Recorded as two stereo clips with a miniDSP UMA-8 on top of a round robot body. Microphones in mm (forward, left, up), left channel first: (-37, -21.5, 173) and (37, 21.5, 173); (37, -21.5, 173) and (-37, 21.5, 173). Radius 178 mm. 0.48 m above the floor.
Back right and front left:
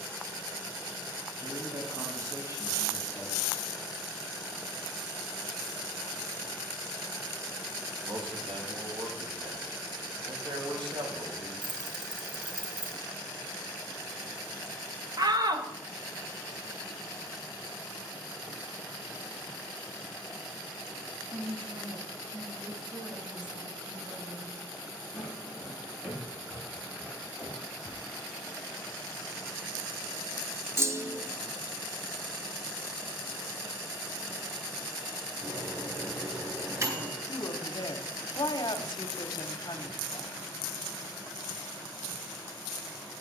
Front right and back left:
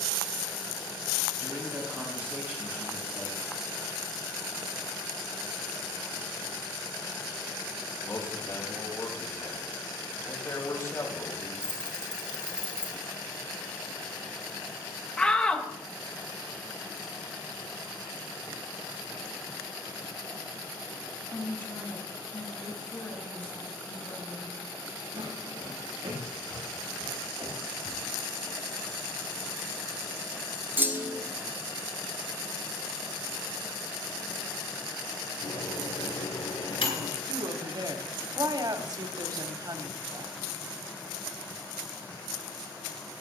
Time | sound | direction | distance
1.4 | a man speaking | 80° left | 4.5 m
8.0 | a man speaking | 30° left | 4 m
11.6 | keys jangling | 50° left | 3.5 m
15.2 | a shout | 50° left | 2 m
21.3 | a woman speaking | 45° left | 5.5 m
25.1 | footsteps | 125° left | 8 m
27.8 | a whoosh | 165° left | 4.5 m
30.8 | a clunk | 85° left | 1.7 m
35.4 | a microwave | 20° right | 5 m
37.3 | a woman speaking | 175° right | 1.6 m